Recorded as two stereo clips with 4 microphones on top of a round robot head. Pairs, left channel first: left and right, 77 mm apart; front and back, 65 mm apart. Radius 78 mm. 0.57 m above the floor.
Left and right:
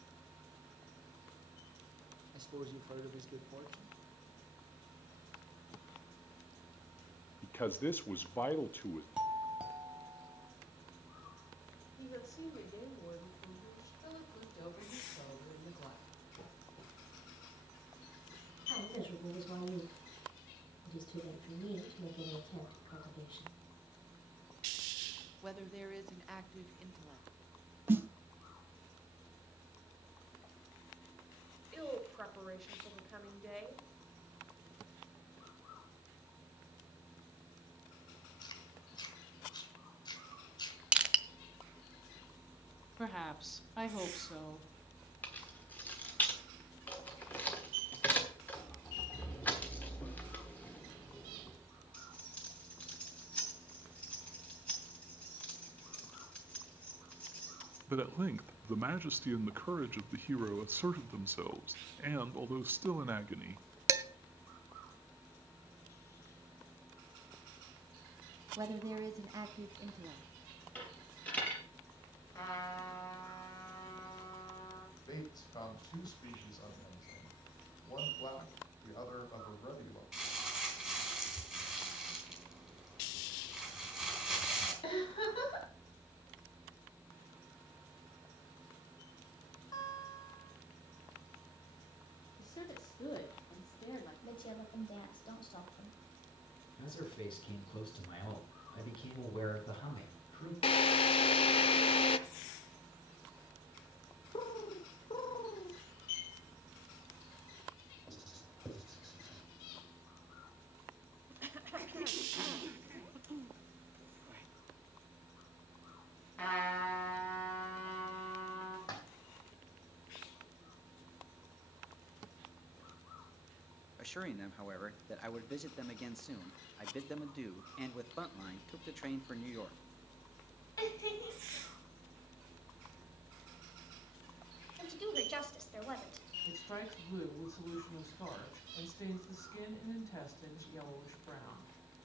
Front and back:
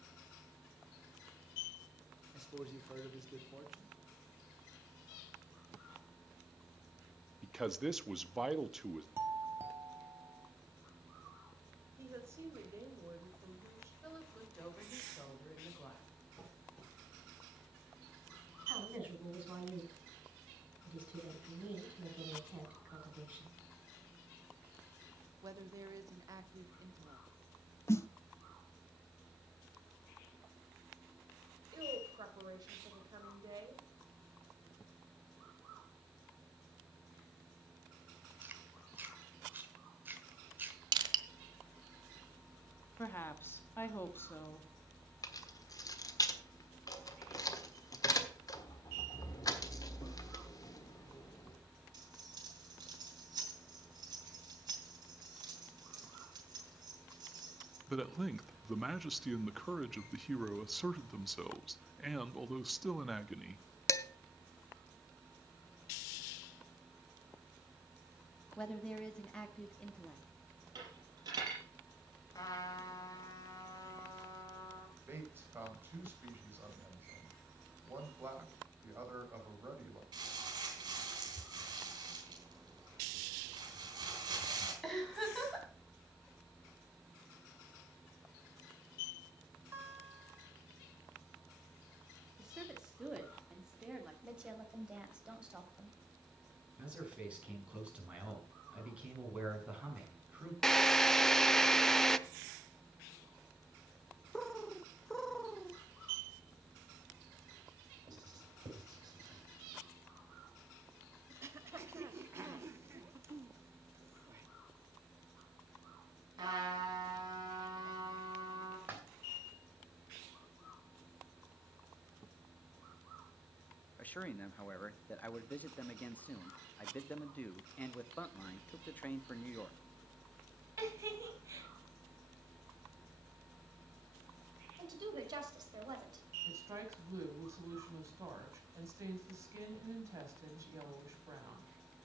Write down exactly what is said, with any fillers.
I suppose you've heard of his good fortune? Because this was vital to his... He had seen the game warden from which Philip looked over his shoulder in the glass. I was miserable as one youth. It is too late for me to make any attempt at cultivation. Whether there is an active intellect. Ill preparation for the coming day. Perhaps. I hope so. But at length, the majesty and the courage of the hero asserted themselves, and, although still in agony... Whether there is an active intellect. Bates found two species on Amazon, one black, the other of a ruddy light. Stood and stared like the chill up and dance, don't stop them. As her face came close to my own, I became aware of the humming, crouping. Assuring them, however, that I would visit them again soon, I bid them adieu, and with Buntline took the train for New York. And to do her justice, there wasn't. It strikes blue with solution of starch and stains the skin and intestines yellowish brown.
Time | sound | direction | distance
2.3 | a man speaking | 95° right | 1.3 m
7.4 | a man speaking | 105° left | 0.8 m
9.2 | a doorbell | 160° right | 1.8 m
12.0 | a woman speaking | 135° left | 2.5 m
14.0 | a woman speaking | 75° left | 3.5 m
16.4 | a squeak | 75° left | 6 m
18.7 | a woman speaking | 110° left | 5.5 m
25.4 | a woman speaking | 175° right | 1.3 m
27.9 | a snare drum | 35° right | 0.6 m
31.7 | a woman speaking | straight behind | 3 m
38.4 | chewing | 120° left | 1.6 m
40.9 | crushing | 165° right | 0.9 m
43.0 | a woman speaking | straight ahead | 1.3 m
45.2 | keys jangling | 20° left | 1.5 m
51.9 | keys jangling | 165° left | 4.5 m
57.9 | a man speaking | 90° right | 0.6 m
63.9 | dishes clattering | 40° right | 0.6 m
68.6 | a woman speaking | 70° right | 1.0 m
70.8 | a dropped coin | 160° left | 5 m
72.3 | a trumpet | 35° left | 2.5 m
75.1 | a man speaking | 125° left | 3.5 m
80.1 | crumpling | 175° right | 4 m
84.8 | a giggle | 85° left | 4 m
89.7 | a guitar | 130° left | 3.5 m
92.4 | a woman speaking | 100° left | 1.6 m
94.2 | a woman speaking | 105° left | 3 m
96.8 | a man speaking | 110° left | 5 m
100.6 | a drill | 85° left | 0.6 m
104.3 | a bird | 85° left | 0.6 m
108.1 | writing | straight behind | 4.5 m
111.3 | throat clearing | 145° right | 0.9 m
116.4 | a trumpet | 160° left | 4 m
118.9 | a splash | 120° left | 3.5 m
124.0 | a man speaking | 5° left | 0.7 m
130.8 | a giggle | 135° left | 2.5 m
134.8 | a woman speaking | 170° left | 3 m
136.4 | a woman speaking | 140° left | 4 m